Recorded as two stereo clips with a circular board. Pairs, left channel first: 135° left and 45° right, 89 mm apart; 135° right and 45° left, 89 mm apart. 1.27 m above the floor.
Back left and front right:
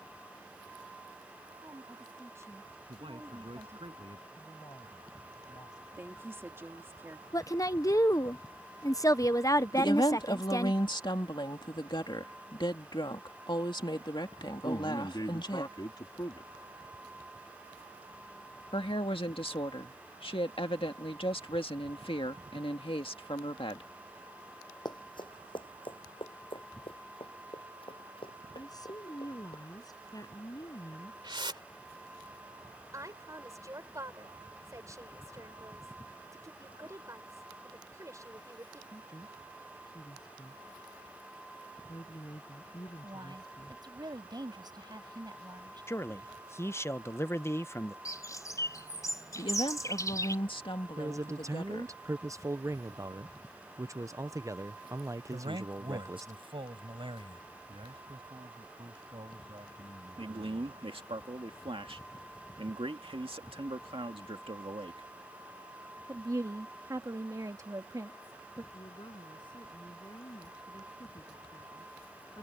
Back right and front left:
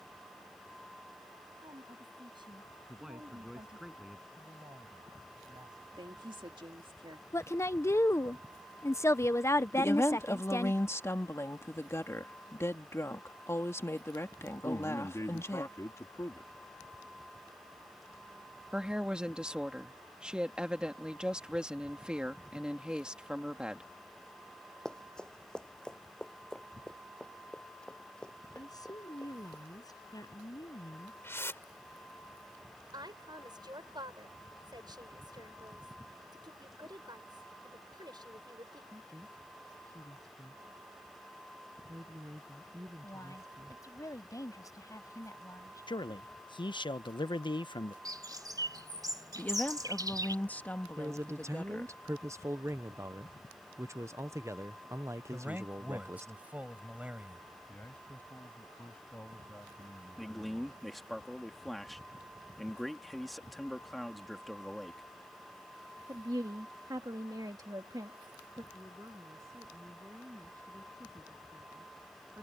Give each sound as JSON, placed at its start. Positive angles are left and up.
{"t": 1.6, "sound": "a woman speaking", "azimuth_deg": 15}
{"t": 2.9, "sound": "a man speaking", "azimuth_deg": -40}
{"t": 4.4, "sound": "a man speaking", "azimuth_deg": 85}
{"t": 6.0, "sound": "a woman speaking", "azimuth_deg": 20}
{"t": 7.3, "sound": "a woman speaking", "azimuth_deg": 175}
{"t": 9.7, "sound": "a woman speaking", "azimuth_deg": 165}
{"t": 14.6, "sound": "a man speaking", "azimuth_deg": 170}
{"t": 18.7, "sound": "a woman speaking", "azimuth_deg": 125}
{"t": 24.9, "sound": "running footsteps", "azimuth_deg": 145}
{"t": 28.6, "sound": "a woman speaking", "azimuth_deg": 180}
{"t": 31.2, "sound": "a whoosh", "azimuth_deg": -75}
{"t": 32.9, "sound": "a woman speaking", "azimuth_deg": 10}
{"t": 38.9, "sound": "a woman speaking", "azimuth_deg": 95}
{"t": 43.0, "sound": "a woman speaking", "azimuth_deg": -85}
{"t": 45.9, "sound": "a man speaking", "azimuth_deg": -165}
{"t": 48.0, "sound": "a bird", "azimuth_deg": 85}
{"t": 49.4, "sound": "a woman speaking", "azimuth_deg": 155}
{"t": 51.0, "sound": "a man speaking", "azimuth_deg": 0}
{"t": 55.3, "sound": "a man speaking", "azimuth_deg": -30}
{"t": 57.7, "sound": "a man speaking", "azimuth_deg": -65}
{"t": 60.2, "sound": "a man speaking", "azimuth_deg": -45}
{"t": 66.1, "sound": "a woman speaking", "azimuth_deg": 5}
{"t": 68.7, "sound": "a woman speaking", "azimuth_deg": 100}